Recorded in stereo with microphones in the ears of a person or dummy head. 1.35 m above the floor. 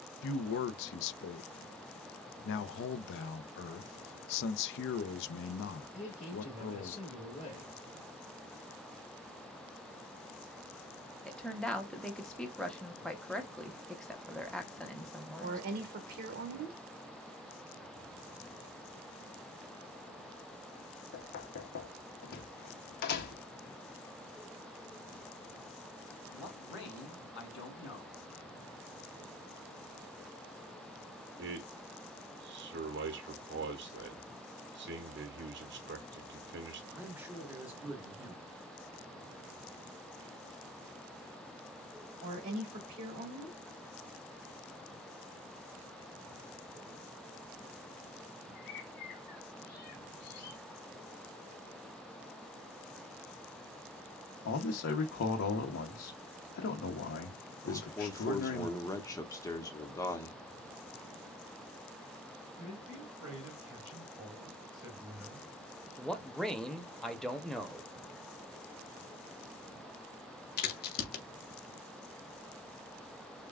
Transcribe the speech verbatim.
Few words he spake. Now hold thou, earth, since heroes may not. What way? It turned out that they could speak Russian quite correctly, except for their accent in some words. Or any for pure order? What rain? I don't know. It, Sir Leicester paused then, seeing that he was expected to finish. I'm sure there is good in him. Or any for pure only? All this I recalled all at once. I don't know why. This poor forsworn wretch upstairs will die. Don't be afraid of catching cold, said Bruno. What rain? I don't know.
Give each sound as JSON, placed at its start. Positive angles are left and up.
{"t": 0.2, "sound": "a man speaking", "side_deg": 70, "distance_m": 0.6}
{"t": 5.9, "sound": "a man speaking", "side_deg": 35, "distance_m": 2.0}
{"t": 11.2, "sound": "a woman speaking", "side_deg": 5, "distance_m": 0.9}
{"t": 15.4, "sound": "a woman speaking", "side_deg": -50, "distance_m": 1.5}
{"t": 21.1, "sound": "knocking", "side_deg": 60, "distance_m": 0.8}
{"t": 26.3, "sound": "a man speaking", "side_deg": 65, "distance_m": 3.0}
{"t": 31.4, "sound": "a man speaking", "side_deg": -60, "distance_m": 1.0}
{"t": 36.9, "sound": "a man speaking", "side_deg": -10, "distance_m": 1.2}
{"t": 42.2, "sound": "a woman speaking", "side_deg": -45, "distance_m": 2.5}
{"t": 48.5, "sound": "a bird", "side_deg": 60, "distance_m": 2.5}
{"t": 54.5, "sound": "a man speaking", "side_deg": 70, "distance_m": 0.8}
{"t": 57.7, "sound": "a man speaking", "side_deg": 15, "distance_m": 0.8}
{"t": 62.6, "sound": "a man speaking", "side_deg": -15, "distance_m": 1.9}
{"t": 66.0, "sound": "a man speaking", "side_deg": 0, "distance_m": 0.8}
{"t": 70.6, "sound": "a crack", "side_deg": 55, "distance_m": 1.5}